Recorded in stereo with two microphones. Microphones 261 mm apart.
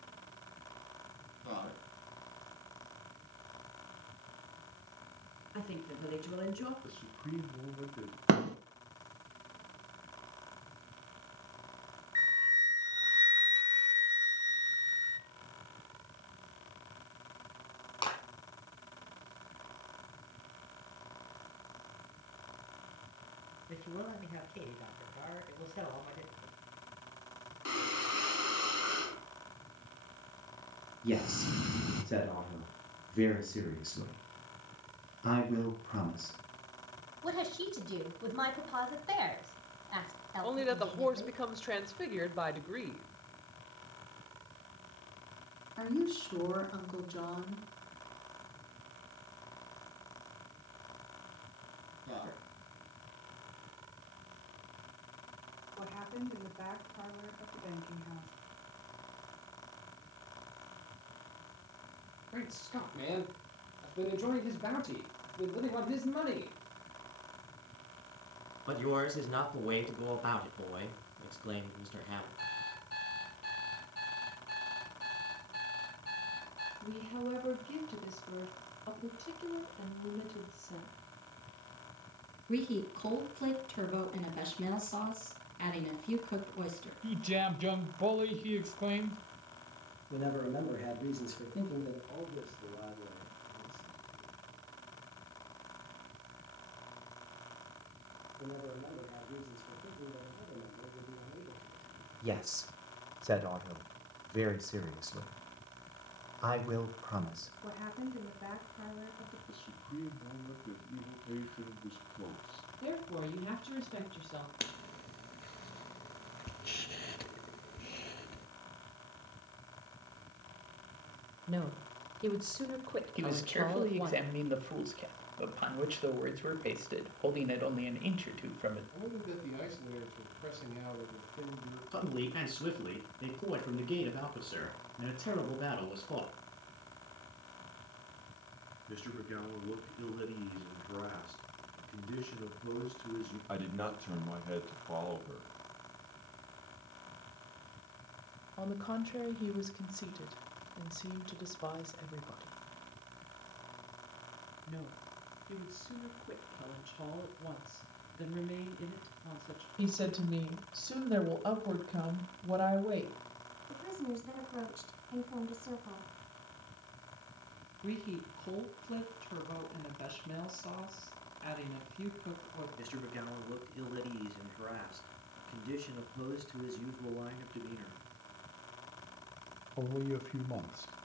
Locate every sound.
1.4 s a man speaking: 60° left (ahead or behind), 3 m
5.5 s a woman speaking: 55° left (ahead or behind), 3.5 m
6.8 s a man speaking: 5° left (ahead or behind), 3 m
8.3 s a thud: 65° right (ahead or behind), 0.6 m
12.2 s a flute: 70° right (ahead or behind), 0.5 m
18.0 s a clap: 15° left (ahead or behind), 1.8 m
23.7 s a man speaking: 30° left (ahead or behind), 3 m
27.6 s breathing: 75° left (ahead or behind), 0.9 m
31.0 s a man speaking: 35° left (ahead or behind), 3.5 m
37.2 s a woman speaking: 15° right (ahead or behind), 2.5 m
40.4 s a woman speaking: centre (ahead or behind), 0.9 m
45.8 s a woman speaking: 20° left (ahead or behind), 3.5 m
52.0 s a man speaking: 50° right (ahead or behind), 3.5 m
55.8 s a woman speaking: centre (ahead or behind), 8 m
62.3 s a man speaking: 15° left (ahead or behind), 5.5 m
68.7 s a man speaking: 60° left (ahead or behind), 2.5 m
72.4 s an alarm clock: 70° left (ahead or behind), 3.5 m
76.8 s a woman speaking: 25° left (ahead or behind), 4 m
82.5 s a woman speaking: 35° left (ahead or behind), 3.5 m
87.0 s a man speaking: 30° right (ahead or behind), 1.1 m
90.1 s a man speaking: 35° left (ahead or behind), 4 m
92.1 s a man speaking: 25° right (ahead or behind), 7 m
98.4 s a man speaking: 5° right (ahead or behind), 8 m
102.2 s a man speaking: 15° right (ahead or behind), 1.1 m
107.6 s a woman speaking: 15° right (ahead or behind), 5 m
109.5 s a man speaking: 25° left (ahead or behind), 3 m
112.8 s a woman speaking: 20° left (ahead or behind), 4 m
114.6 s writing: 40° left (ahead or behind), 0.8 m
121.5 s a woman speaking: 15° right (ahead or behind), 1.1 m
123.2 s a man speaking: 30° right (ahead or behind), 1.2 m
128.9 s a man speaking: 30° left (ahead or behind), 3.5 m
131.9 s a man speaking: 20° left (ahead or behind), 4 m
138.9 s a man speaking: 60° left (ahead or behind), 4.5 m
143.5 s a man speaking: 10° right (ahead or behind), 1.7 m
148.6 s a woman speaking: 15° left (ahead or behind), 1.0 m
154.7 s a woman speaking: 50° left (ahead or behind), 3 m
159.8 s a woman speaking: 20° right (ahead or behind), 1.9 m
163.7 s a woman speaking: 10° right (ahead or behind), 2.5 m
167.8 s a woman speaking: 30° left (ahead or behind), 3 m
172.8 s a man speaking: 35° right (ahead or behind), 2.5 m
179.8 s a man speaking: 10° left (ahead or behind), 1.1 m